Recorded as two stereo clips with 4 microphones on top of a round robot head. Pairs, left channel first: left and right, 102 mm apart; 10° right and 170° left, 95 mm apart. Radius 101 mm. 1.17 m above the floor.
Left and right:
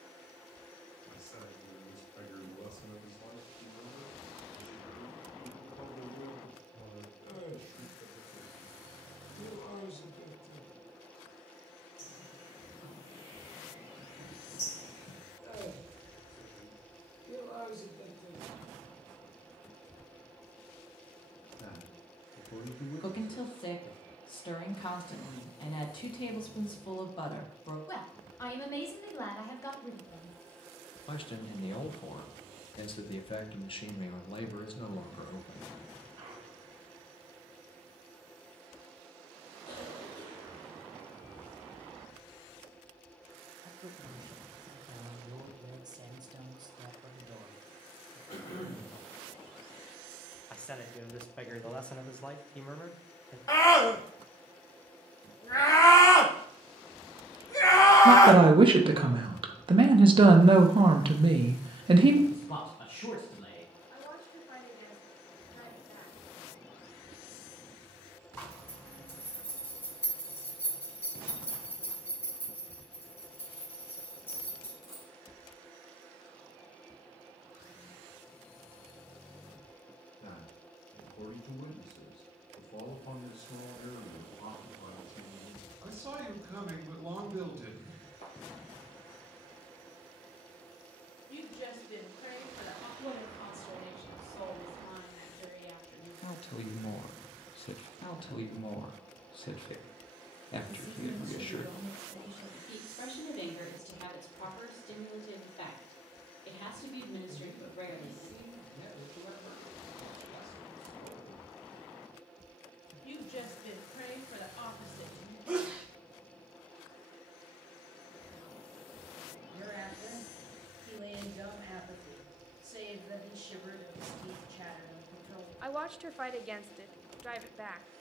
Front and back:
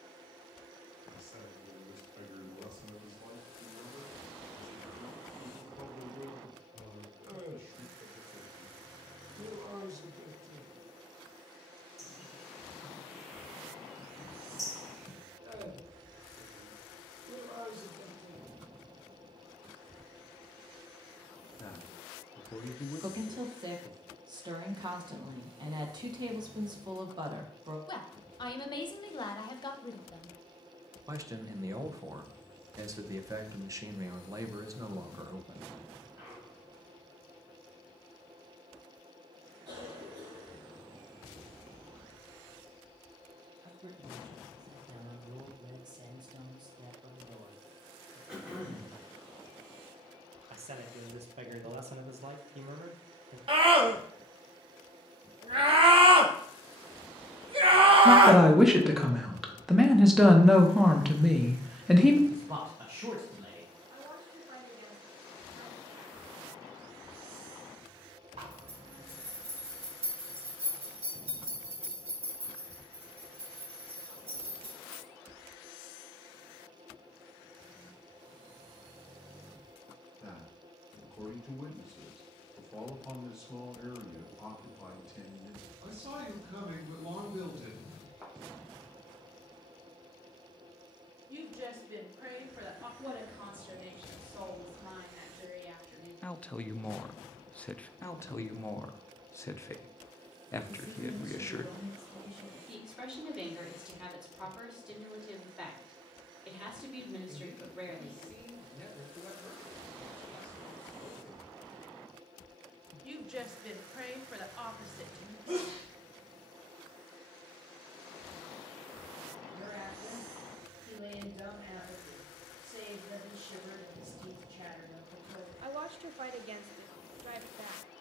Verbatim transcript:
I sat with this beggar lesson of his life. Do you remember? Probably will. Uh, uh, shrieked the victim. You are the victim. Uh, you are the victim. Now, before you do it, cook until thick, stirring constantly, and add two tablespoons full of butter. For well, I am amazingly glad I have got rid of them. Question in the old form is that the effect of machinery on labor is no longer open. A footnote. Uh, old red sandstone step on the door. I said I'd give this beggar the lesson of his life, he murmured. Ah! Ah! Not that I wish it to come out. The man has done no harm to me, and he... What a short delay. I want you to find it again. Now, according to witnesses, the fall upon this small area occupied ten minutes. I saw you coming, but Longbill didn't. You've just been praying for the... What a consternation soul was mine that very afternoon. I'll tell you more, said I'll tell you more, said Faith, after he had reassured me. The expression of anger is to have its proper stimulative effect. It has to be administered, but rarely. You've just been praying for the opposite. Thereafter, he lay in dumb apathy, save that he shivered and his teeth chattered like a cold. I watched her fight against it, drive it back.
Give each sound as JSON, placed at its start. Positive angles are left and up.
{"t": 1.1, "sound": "a man speaking", "azimuth_deg": 155, "distance_m": 2.5}
{"t": 7.2, "sound": "a man speaking", "azimuth_deg": 115, "distance_m": 1.3}
{"t": 12.0, "sound": "a bird", "azimuth_deg": 85, "distance_m": 4.0}
{"t": 15.4, "sound": "a man speaking", "azimuth_deg": 140, "distance_m": 3.0}
{"t": 21.6, "sound": "a man speaking", "azimuth_deg": 50, "distance_m": 0.7}
{"t": 23.0, "sound": "a woman speaking", "azimuth_deg": 130, "distance_m": 1.5}
{"t": 27.9, "sound": "a woman speaking", "azimuth_deg": 30, "distance_m": 1.0}
{"t": 31.1, "sound": "a man speaking", "azimuth_deg": 120, "distance_m": 1.0}
{"t": 36.2, "sound": "a clunk", "azimuth_deg": -120, "distance_m": 1.9}
{"t": 39.6, "sound": "a cough", "azimuth_deg": 120, "distance_m": 3.5}
{"t": 43.6, "sound": "a man speaking", "azimuth_deg": -140, "distance_m": 1.0}
{"t": 48.3, "sound": "throat clearing", "azimuth_deg": 90, "distance_m": 3.5}
{"t": 50.5, "sound": "a man speaking", "azimuth_deg": 170, "distance_m": 0.8}
{"t": 53.5, "sound": "a scream", "azimuth_deg": 145, "distance_m": 1.5}
{"t": 58.0, "sound": "a woman speaking", "azimuth_deg": -100, "distance_m": 0.9}
{"t": 62.3, "sound": "a man speaking", "azimuth_deg": 120, "distance_m": 1.4}
{"t": 63.9, "sound": "a woman speaking", "azimuth_deg": 135, "distance_m": 3.5}
{"t": 68.4, "sound": "a zipper", "azimuth_deg": 155, "distance_m": 2.0}
{"t": 74.8, "sound": "a dropped coin", "azimuth_deg": 55, "distance_m": 0.8}
{"t": 80.2, "sound": "a man speaking", "azimuth_deg": 90, "distance_m": 4.5}
{"t": 85.8, "sound": "a man speaking", "azimuth_deg": -155, "distance_m": 2.5}
{"t": 88.2, "sound": "a thud", "azimuth_deg": 95, "distance_m": 1.4}
{"t": 91.3, "sound": "a woman speaking", "azimuth_deg": 110, "distance_m": 3.0}
{"t": 93.0, "sound": "a woman speaking", "azimuth_deg": 105, "distance_m": 2.5}
{"t": 96.2, "sound": "a man speaking", "azimuth_deg": 70, "distance_m": 0.5}
{"t": 98.0, "sound": "a man speaking", "azimuth_deg": 55, "distance_m": 0.8}
{"t": 100.7, "sound": "a woman speaking", "azimuth_deg": -105, "distance_m": 2.0}
{"t": 102.7, "sound": "a woman speaking", "azimuth_deg": 90, "distance_m": 3.0}
{"t": 107.3, "sound": "a man speaking", "azimuth_deg": 70, "distance_m": 4.0}
{"t": 113.0, "sound": "a woman speaking", "azimuth_deg": 90, "distance_m": 1.1}
{"t": 115.5, "sound": "a sneeze", "azimuth_deg": -165, "distance_m": 1.8}
{"t": 119.5, "sound": "a woman speaking", "azimuth_deg": -140, "distance_m": 2.5}
{"t": 125.6, "sound": "a woman speaking", "azimuth_deg": -175, "distance_m": 0.5}